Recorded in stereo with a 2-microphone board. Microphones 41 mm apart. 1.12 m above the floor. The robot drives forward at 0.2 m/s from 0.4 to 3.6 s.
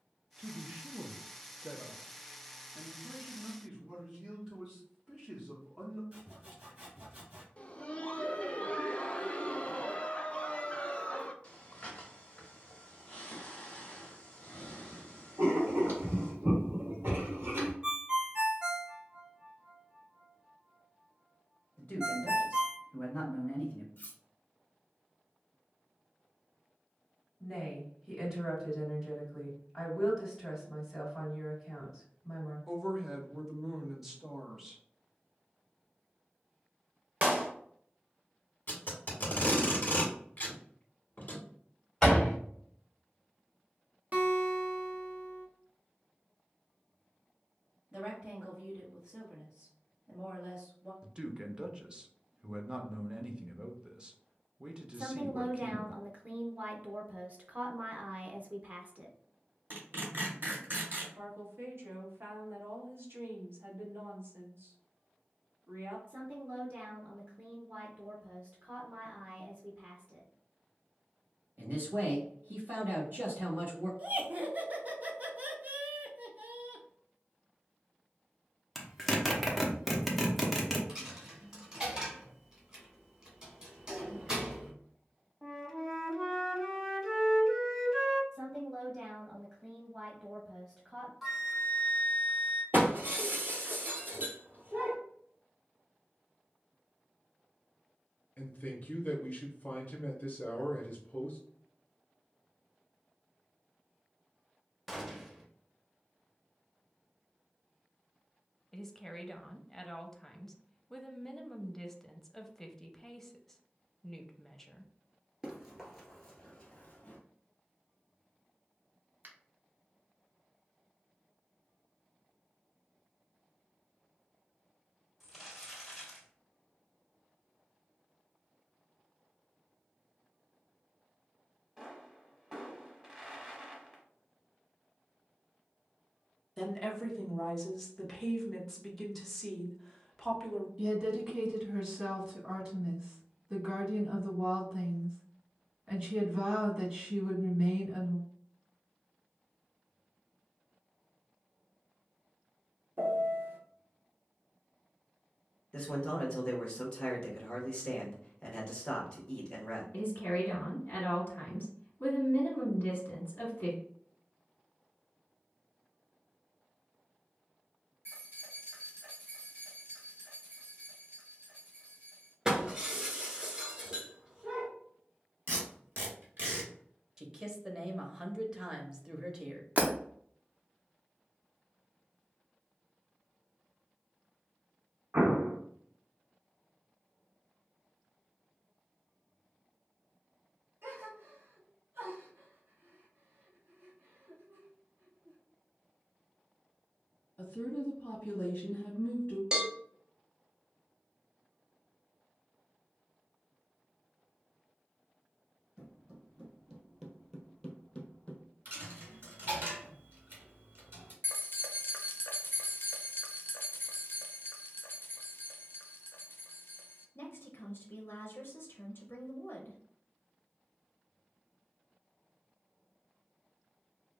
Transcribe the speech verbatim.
To be sure, said I, and why should not these waters yield to us fishes of unknown... The Duke and Duchess, who had not known anything of... Nay, he interrupted energetically. I will distress myself on your account, my mark. Overhead were the moon and stars. The rectangle viewed it with soberness, and more or less what... The Duke and Duchess, who had not known anything about this, waited to Something see what Something low down on the clean white doorpost caught my eye as we passed it. Barkilphedro found that all his dreams had been nonsense. Real Something low down on the clean white doorpost caught my eye as we passed it. In this way, he found out just how much work... down on the clean white doorpost caught... And think you that we should find him at this hour at his post? It is carried on at all times with a minimum distance of fifty paces, Newt measure. Then everything rises, the pavements begin to seethe. Popular... She had dedicated herself to Artemis, the guardian of the wild things, and she had vowed that she would remain un... This went on until they were so tired they could hardly stand, and had to stop to eat and rest. It is carried on, at all times, with a minimum distance of fifty... She kissed the name a hundred times through her tears. A third of the population had moved to... Next it comes to be Lazarus's turn to bring the wood.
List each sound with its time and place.
0.4 s a man speaking: 25° right (ahead or behind), 0.7 m; by 6.0 s 20° right (ahead or behind), 1.0 m
6.1 s sawing: 40° right (ahead or behind), 2 m
7.6 s laughter: 30° left (ahead or behind), 0.5 m
11.4 s breathing: 25° left (ahead or behind), 1.3 m
15.4 s writing: 75° right (ahead or behind), 1.7 m
17.8 s a ringtone: 25° right (ahead or behind), 0.5 m
21.8 s a man speaking: 30° left (ahead or behind), 1.2 m
24.0 s cutlery clinking: 40° left (ahead or behind), 0.9 m
27.4 s a woman speaking: 5° right (ahead or behind), 1.9 m
32.7 s a woman speaking: 10° right (ahead or behind), 1.0 m
37.2 s a clap: 35° right (ahead or behind), 0.9 m
38.7 s tape being pulled: 40° left (ahead or behind), 1.5 m
42.0 s a door slam: 10° left (ahead or behind), 1.6 m
44.1 s a guitar: 45° right (ahead or behind), 0.8 m
47.9 s a woman speaking: 25° right (ahead or behind), 1.1 m
51.0 s a man speaking: 20° right (ahead or behind), 0.6 m
54.9 s a woman speaking: 40° right (ahead or behind), 0.6 m
59.7 s tearing paper: 60° right (ahead or behind), 1.5 m
61.1 s a woman speaking: 75° right (ahead or behind), 1.2 m
66.1 s a woman speaking: 45° right (ahead or behind), 0.8 m
71.6 s a man speaking: 55° right (ahead or behind), 1.3 m
74.0 s laughter: 40° right (ahead or behind), 0.7 m
78.8 s a zipper: 5° right (ahead or behind), 0.8 m
80.9 s a dropped coin: 25° right (ahead or behind), 1.7 m
85.4 s a flute: 5° right (ahead or behind), 0.8 m
88.3 s a woman speaking: 20° right (ahead or behind), 0.8 m
91.2 s a flute: 10° right (ahead or behind), 1.2 m
92.7 s breaking glass: 55° right (ahead or behind), 1.8 m
98.4 s a man speaking: 30° left (ahead or behind), 0.8 m
104.9 s a gunshot: 5° right (ahead or behind), 0.7 m
108.7 s a woman speaking: 10° left (ahead or behind), 0.6 m
115.4 s running footsteps: 20° right (ahead or behind), 1.3 m; by 117.2 s 30° left (ahead or behind), 1.6 m
119.2 s a finger snap: 55° right (ahead or behind), 0.8 m
125.2 s crumpling: 5° right (ahead or behind), 1.7 m
131.8 s a pop: 15° right (ahead or behind), 1.1 m
136.6 s a woman speaking: 5° left (ahead or behind), 1.1 m
140.8 s a woman speaking: 30° right (ahead or behind), 1.6 m
153.0 s a piano: 60° right (ahead or behind), 0.6 m
155.7 s a man speaking: 20° left (ahead or behind), 1.1 m
159.9 s a woman speaking: 50° left (ahead or behind), 1.4 m
168.1 s keys jangling: 80° right, 2 m
172.4 s breaking glass: 25° right (ahead or behind), 1.8 m
175.5 s tape being pulled: 60° right (ahead or behind), 1.4 m
177.2 s a man speaking: 15° right (ahead or behind), 0.8 m
179.8 s breaking glass: 45° right (ahead or behind), 0.8 m
185.1 s an explosion: 55° right (ahead or behind), 0.8 m
190.8 s a gasp: 75° right (ahead or behind), 1.2 m
197.4 s a woman speaking: 45° left (ahead or behind), 1.2 m
199.5 s a cowbell: 25° right (ahead or behind), 0.8 m
205.8 s footsteps: 35° right (ahead or behind), 1.8 m; by 208.4 s 25° left (ahead or behind), 1.9 m
208.7 s a dropped coin: 60° right (ahead or behind), 1.9 m
211.2 s keys jangling: 60° left (ahead or behind), 0.5 m
217.2 s a woman speaking: 60° left (ahead or behind), 0.6 m